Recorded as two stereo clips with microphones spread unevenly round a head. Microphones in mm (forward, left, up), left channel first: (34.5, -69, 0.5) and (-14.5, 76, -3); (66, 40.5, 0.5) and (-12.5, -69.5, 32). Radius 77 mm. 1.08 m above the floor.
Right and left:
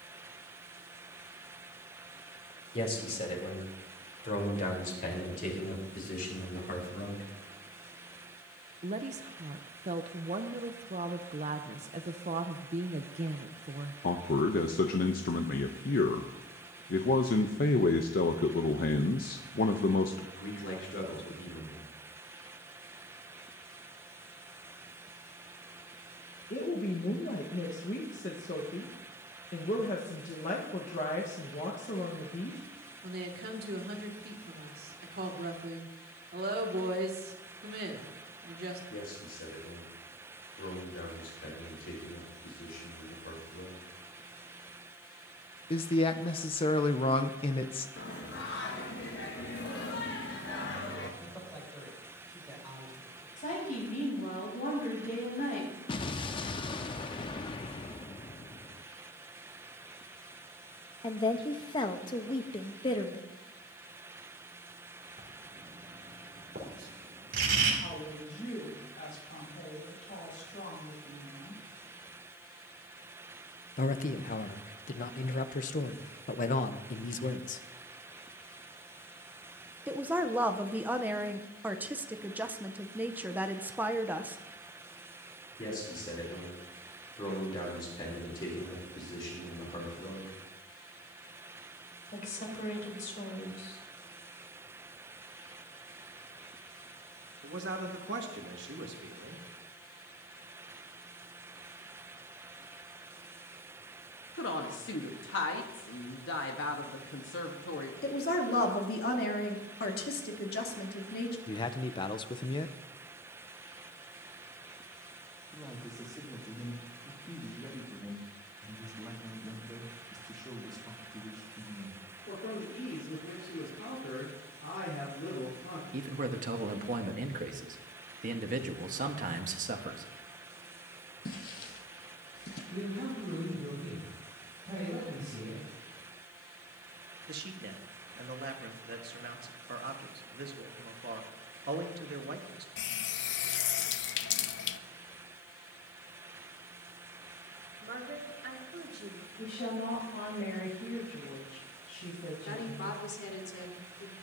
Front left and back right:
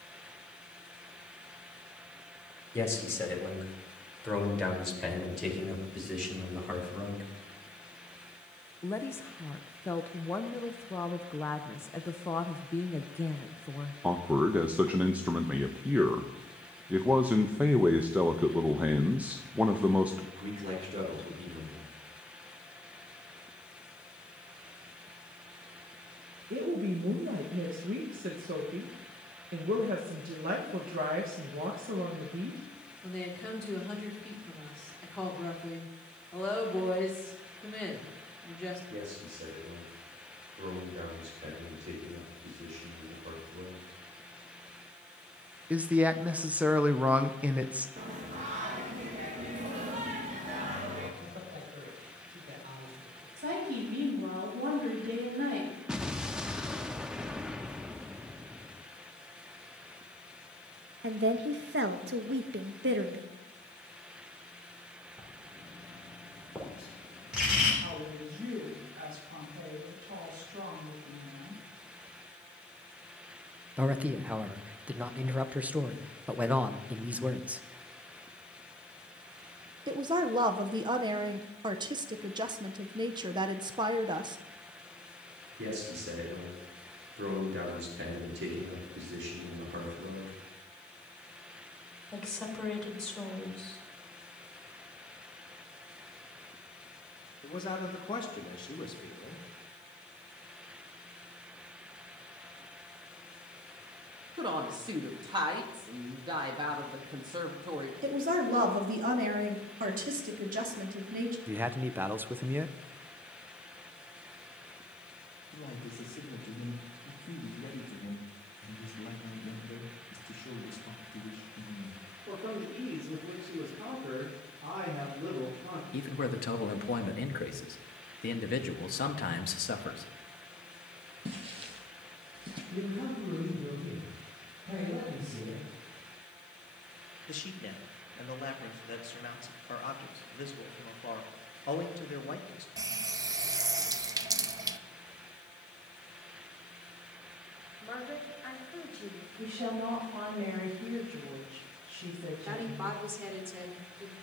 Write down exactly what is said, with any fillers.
Yes, he said at length, throwing down his pen and taking up a position on the hearthrug. Letty's heart felt one little throb of gladness at the thought of being again at Thorn. Awkward as such an instrument may appear, it was in Feyaway's delicate little hands one of the most Greek-like struggles with even. It will be moonlight next week, said Sophie, and we'll have some delightful drives and walks along the beach. When they had come to a hundred feet from us, I called roughly, "Hello, boys, come in." We just yes, he said, throwing down his pen and taking up a position in the hearthrug. Is the act necessarily wrong in its Psyche, meanwhile, wandered day and night. And then he fell to weeping bitterly. How old is you? asked Pompey, a tall, strong-looking man. Dorothea, however, did not interrupt her story, but went on in these words. It was our love of the unerring artistic adjustment of nature that inspired us. Yes, he said it, throwing down his pen and taking up a position in the hearthrug. Like separated souls. It was out of the question as she was feeling. Put on a suit of tights and dive out of the conservatory. It was our love of the unerring artistic adjustment of nature. You had any battles with him yet? Life is a signal to him. He is ready to him, and his lifelong number is to show response to which to him. For from the ease with which he was conquered, I have little confidence. Even where the total employment increases, the individual sometimes suffers. The sheep net and the labyrinth that surmounts are objects visible from afar, owing to their whiteness. Margaret, I heard you. We shall not find Mary here, George. She's the Johnny Bob was headed to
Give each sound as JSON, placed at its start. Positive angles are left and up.
{"t": 2.7, "sound": "a man speaking", "azimuth_deg": -15, "distance_m": 3.0}
{"t": 8.8, "sound": "a woman speaking", "azimuth_deg": 105, "distance_m": 0.6}
{"t": 14.0, "sound": "a man speaking", "azimuth_deg": -40, "distance_m": 0.7}
{"t": 20.4, "sound": "a man speaking", "azimuth_deg": -85, "distance_m": 4.0}
{"t": 26.5, "sound": "a woman speaking", "azimuth_deg": -110, "distance_m": 1.2}
{"t": 33.0, "sound": "a woman speaking", "azimuth_deg": 140, "distance_m": 2.0}
{"t": 38.9, "sound": "a man speaking", "azimuth_deg": -85, "distance_m": 5.0}
{"t": 45.7, "sound": "a man speaking", "azimuth_deg": -35, "distance_m": 0.6}
{"t": 48.0, "sound": "singing", "azimuth_deg": -90, "distance_m": 1.6}
{"t": 51.2, "sound": "a man speaking", "azimuth_deg": -165, "distance_m": 4.5}
{"t": 53.4, "sound": "a woman speaking", "azimuth_deg": -115, "distance_m": 7.5}
{"t": 55.9, "sound": "an explosion", "azimuth_deg": -70, "distance_m": 0.6}
{"t": 61.0, "sound": "a woman speaking", "azimuth_deg": -135, "distance_m": 0.9}
{"t": 65.2, "sound": "writing", "azimuth_deg": 150, "distance_m": 2.5}
{"t": 67.8, "sound": "a woman speaking", "azimuth_deg": -115, "distance_m": 5.5}
{"t": 73.8, "sound": "a man speaking", "azimuth_deg": -40, "distance_m": 0.8}
{"t": 79.9, "sound": "a woman speaking", "azimuth_deg": 180, "distance_m": 0.7}
{"t": 85.6, "sound": "a man speaking", "azimuth_deg": -135, "distance_m": 3.5}
{"t": 92.1, "sound": "a woman speaking", "azimuth_deg": -30, "distance_m": 4.0}
{"t": 97.4, "sound": "a man speaking", "azimuth_deg": 110, "distance_m": 1.6}
{"t": 104.4, "sound": "a woman speaking", "azimuth_deg": -65, "distance_m": 1.3}
{"t": 108.0, "sound": "a woman speaking", "azimuth_deg": -105, "distance_m": 2.0}
{"t": 111.5, "sound": "a man speaking", "azimuth_deg": -40, "distance_m": 0.6}
{"t": 115.5, "sound": "a man speaking", "azimuth_deg": 15, "distance_m": 2.0}
{"t": 122.3, "sound": "a man speaking", "azimuth_deg": -85, "distance_m": 4.0}
{"t": 125.9, "sound": "a man speaking", "azimuth_deg": 70, "distance_m": 1.3}
{"t": 131.2, "sound": "footsteps", "azimuth_deg": -100, "distance_m": 2.5}
{"t": 132.7, "sound": "a man speaking", "azimuth_deg": 170, "distance_m": 5.5}
{"t": 137.3, "sound": "a man speaking", "azimuth_deg": 85, "distance_m": 1.5}
{"t": 142.8, "sound": "a running tap", "azimuth_deg": -60, "distance_m": 0.5}
{"t": 147.8, "sound": "a woman speaking", "azimuth_deg": 135, "distance_m": 2.5}
{"t": 149.4, "sound": "a woman speaking", "azimuth_deg": -90, "distance_m": 5.5}
{"t": 152.4, "sound": "a woman speaking", "azimuth_deg": -50, "distance_m": 3.0}